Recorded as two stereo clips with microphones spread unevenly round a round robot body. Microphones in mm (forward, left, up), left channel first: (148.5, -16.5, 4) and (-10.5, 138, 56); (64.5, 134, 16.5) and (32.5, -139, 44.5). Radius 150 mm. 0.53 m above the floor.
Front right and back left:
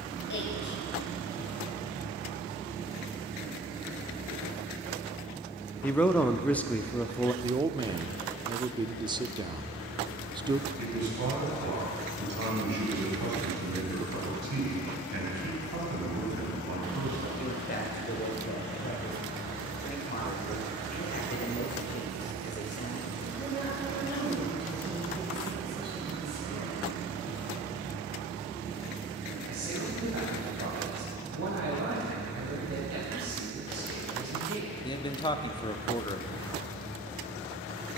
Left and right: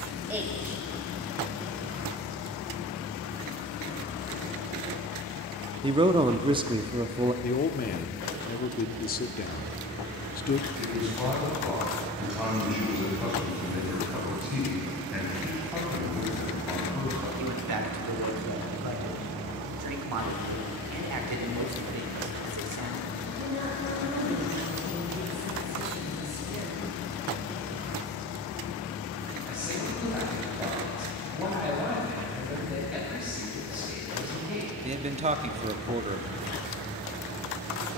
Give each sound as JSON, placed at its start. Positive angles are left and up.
{"t": 0.3, "sound": "a woman speaking", "azimuth_deg": -15, "distance_m": 2.5}
{"t": 5.8, "sound": "a man speaking", "azimuth_deg": -40, "distance_m": 0.6}
{"t": 7.4, "sound": "a man speaking", "azimuth_deg": 55, "distance_m": 0.7}
{"t": 10.8, "sound": "a man speaking", "azimuth_deg": 175, "distance_m": 4.0}
{"t": 17.4, "sound": "a man speaking", "azimuth_deg": -95, "distance_m": 1.5}
{"t": 23.2, "sound": "a woman speaking", "azimuth_deg": -150, "distance_m": 5.5}
{"t": 29.5, "sound": "a man speaking", "azimuth_deg": 175, "distance_m": 4.0}
{"t": 34.8, "sound": "a man speaking", "azimuth_deg": -40, "distance_m": 0.7}